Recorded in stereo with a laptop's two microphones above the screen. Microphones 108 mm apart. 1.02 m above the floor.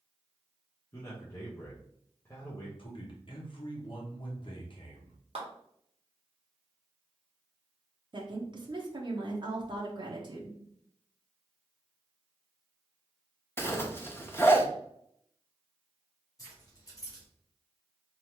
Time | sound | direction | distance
0.9 | a man speaking | 25° left (ahead or behind) | 0.9 m
2.8 | a man speaking | 50° left (ahead or behind) | 1.1 m
5.3 | a clap | 70° right (ahead or behind) | 1.5 m
8.1 | a woman speaking | 45° right (ahead or behind) | 0.9 m
13.6 | a zipper | 20° left (ahead or behind) | 0.7 m
16.4 | keys jangling | 30° left (ahead or behind) | 1.3 m